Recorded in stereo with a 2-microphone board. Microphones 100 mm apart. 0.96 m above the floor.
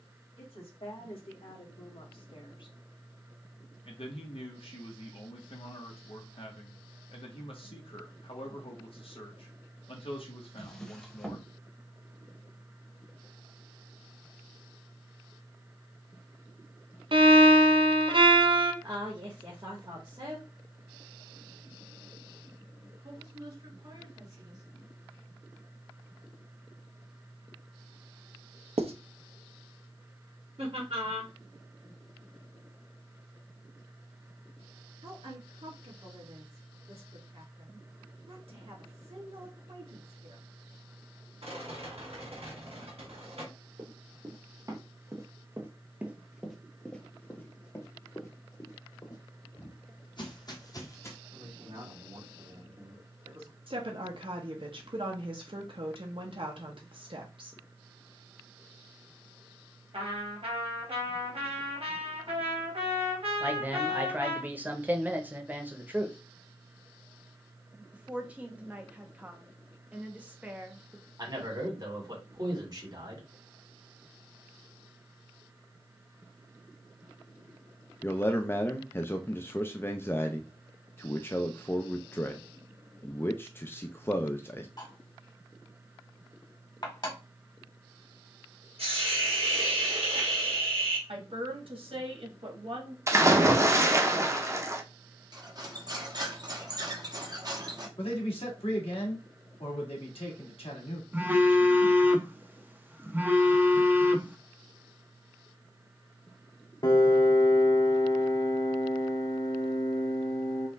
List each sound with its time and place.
0.4 s a woman speaking: 75° left (ahead or behind), 2.5 m; by 2.8 s 50° left (ahead or behind), 1.1 m
3.9 s a man speaking: 65° left (ahead or behind), 1.2 m
10.6 s a drawer: 5° left (ahead or behind), 0.8 m
17.1 s a violin: 55° right (ahead or behind), 0.7 m
18.8 s a woman speaking: 35° right (ahead or behind), 1.6 m
23.0 s a woman speaking: 55° right (ahead or behind), 3 m
28.8 s writing: 80° right, 0.6 m
30.6 s laughter: 60° right (ahead or behind), 2.5 m
35.0 s a woman speaking: 80° right, 2.5 m
41.4 s a rattle: 85° right, 2.5 m
43.8 s running footsteps: 40° right (ahead or behind), 1.8 m; by 49.2 s 35° left (ahead or behind), 1.7 m
49.6 s footsteps: 55° left (ahead or behind), 2 m; by 51.2 s 20° left (ahead or behind), 1.1 m
51.3 s a man speaking: 70° right (ahead or behind), 3 m
53.7 s a woman speaking: 60° right (ahead or behind), 1.0 m
59.9 s a trumpet: 70° right (ahead or behind), 3 m
63.4 s a man speaking: 15° right (ahead or behind), 0.9 m
67.9 s a woman speaking: 15° right (ahead or behind), 0.9 m
71.2 s a man speaking: 45° right (ahead or behind), 2.5 m
78.0 s a man speaking: 25° left (ahead or behind), 0.5 m
84.8 s cutlery clinking: 45° left (ahead or behind), 1.8 m
88.8 s a hiss: 70° right (ahead or behind), 2 m
91.1 s a woman speaking: 70° right (ahead or behind), 1.6 m
93.1 s a splash: 30° right (ahead or behind), 0.7 m
95.3 s cutlery clinking: 40° right (ahead or behind), 1.3 m
98.0 s a man speaking: 70° left (ahead or behind), 2 m
101.1 s a phone buzzing: 20° right (ahead or behind), 0.7 m
106.8 s a piano: 45° left (ahead or behind), 0.8 m